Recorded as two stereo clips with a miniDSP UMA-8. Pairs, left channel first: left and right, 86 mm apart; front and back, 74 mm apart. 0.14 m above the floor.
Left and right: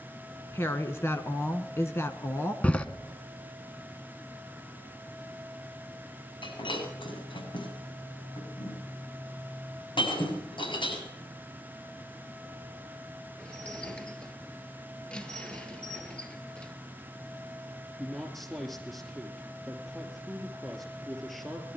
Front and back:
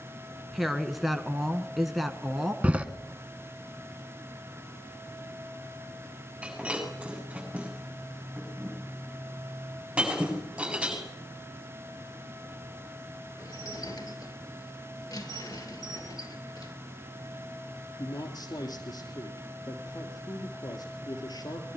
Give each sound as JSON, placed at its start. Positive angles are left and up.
{"t": 0.5, "sound": "a woman speaking", "azimuth_deg": 95, "distance_m": 1.1}
{"t": 2.6, "sound": "a door slam", "azimuth_deg": 140, "distance_m": 0.9}
{"t": 6.4, "sound": "breaking glass", "azimuth_deg": 105, "distance_m": 8.0}
{"t": 13.4, "sound": "dishes clattering", "azimuth_deg": 15, "distance_m": 1.8}
{"t": 18.0, "sound": "a man speaking", "azimuth_deg": 0, "distance_m": 2.5}